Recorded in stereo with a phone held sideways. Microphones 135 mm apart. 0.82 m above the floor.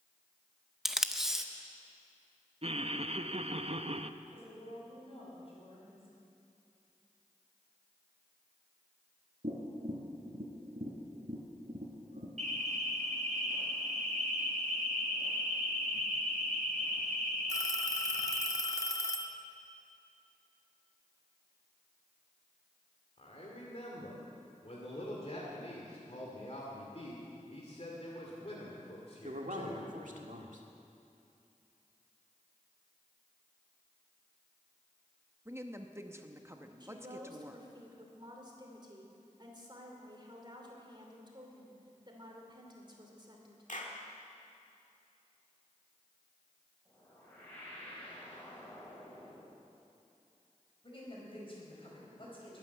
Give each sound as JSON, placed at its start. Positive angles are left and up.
{"t": 0.8, "sound": "tape being pulled", "side_deg": -5, "distance_m": 0.7}
{"t": 2.6, "sound": "laughter", "side_deg": -50, "distance_m": 0.6}
{"t": 4.2, "sound": "a woman speaking", "side_deg": 45, "distance_m": 5.5}
{"t": 9.4, "sound": "tapping", "side_deg": -60, "distance_m": 2.5}
{"t": 12.4, "sound": "an alarm", "side_deg": -55, "distance_m": 1.7}
{"t": 17.5, "sound": "a phone ringing", "side_deg": 25, "distance_m": 0.9}
{"t": 23.2, "sound": "a man speaking", "side_deg": 50, "distance_m": 2.5}
{"t": 29.2, "sound": "a man speaking", "side_deg": -75, "distance_m": 1.9}
{"t": 35.5, "sound": "a woman speaking", "side_deg": -20, "distance_m": 0.8}
{"t": 36.8, "sound": "a woman speaking", "side_deg": -35, "distance_m": 3.0}
{"t": 43.7, "sound": "a clap", "side_deg": 70, "distance_m": 1.7}
{"t": 46.9, "sound": "a whoosh", "side_deg": 10, "distance_m": 5.5}
{"t": 50.8, "sound": "a woman speaking", "side_deg": 45, "distance_m": 5.0}